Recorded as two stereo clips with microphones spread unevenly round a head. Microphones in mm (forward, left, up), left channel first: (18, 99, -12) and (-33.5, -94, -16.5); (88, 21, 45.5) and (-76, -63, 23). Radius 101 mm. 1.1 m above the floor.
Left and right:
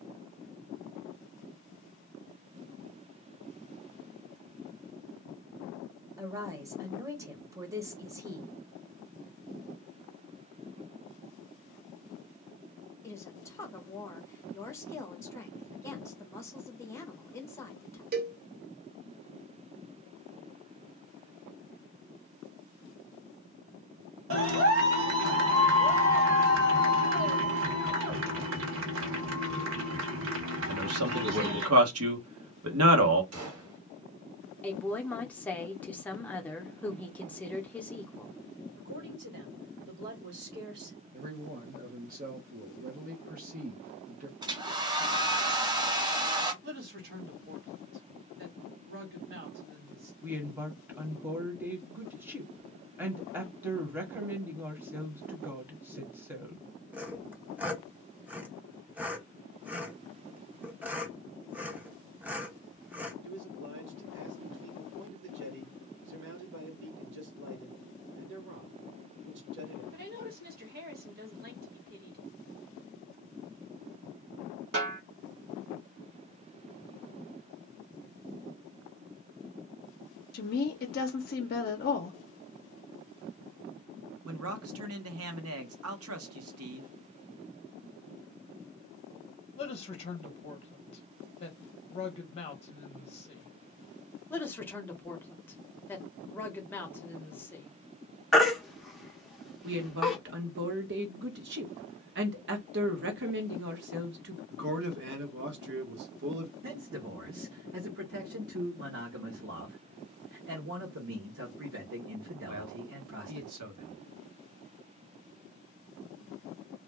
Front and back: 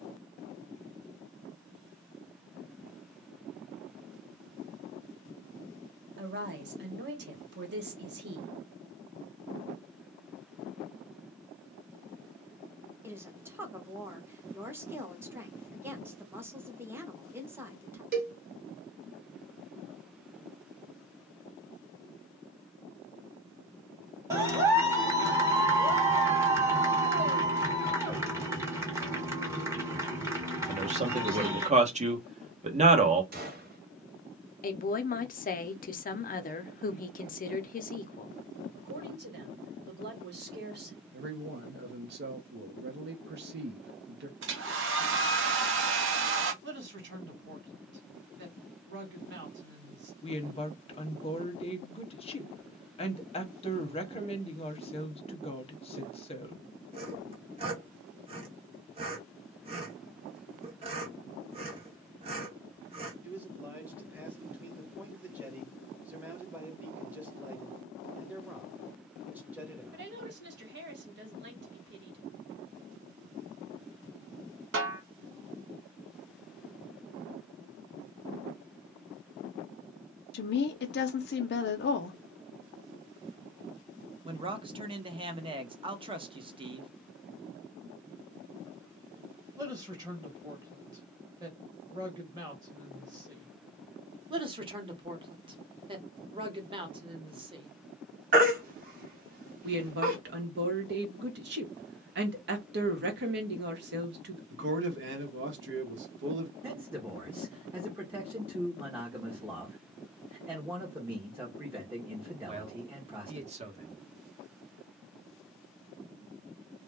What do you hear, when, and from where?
6.2 s a woman speaking: straight behind, 1.0 m
13.0 s a woman speaking: 145° left, 0.8 m
18.1 s a cowbell: 125° right, 0.7 m
24.3 s a clap: 80° right, 1.0 m
30.7 s a man speaking: 105° right, 1.0 m
33.3 s a gunshot: 115° right, 1.4 m
34.6 s a woman speaking: 5° right, 0.6 m
38.8 s a woman speaking: 135° right, 1.5 m
41.1 s a man speaking: 150° right, 0.7 m
44.4 s a hair dryer: 170° right, 0.6 m
46.6 s a man speaking: 145° right, 1.5 m
50.2 s a woman speaking: 30° right, 0.9 m
56.9 s sawing: straight behind, 0.7 m
63.2 s a man speaking: 75° right, 1.2 m
69.9 s a woman speaking: 145° right, 1.4 m
74.7 s a snare drum: 140° right, 1.2 m
80.3 s a woman speaking: 40° left, 0.5 m
84.2 s a man speaking: 95° right, 0.8 m
89.6 s a man speaking: 135° left, 0.8 m
94.3 s a man speaking: 155° left, 0.9 m
98.3 s a baby crying: 165° left, 0.8 m
99.6 s a woman speaking: 140° right, 1.1 m
104.5 s a man speaking: 140° right, 1.0 m
106.6 s a man speaking: 75° right, 0.8 m
112.5 s a man speaking: 100° right, 1.0 m